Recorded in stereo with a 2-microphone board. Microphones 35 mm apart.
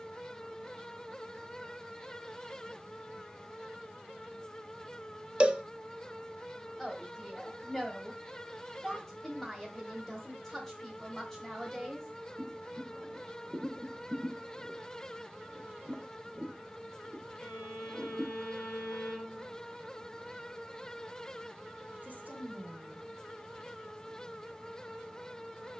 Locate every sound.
5.4 s a cowbell: 35° right (ahead or behind), 0.5 m
6.8 s a woman speaking: 5° left (ahead or behind), 1.4 m
12.4 s boiling: 25° right (ahead or behind), 0.9 m
17.4 s a violin: 70° left (ahead or behind), 3.5 m
22.0 s a woman speaking: 50° right (ahead or behind), 1.8 m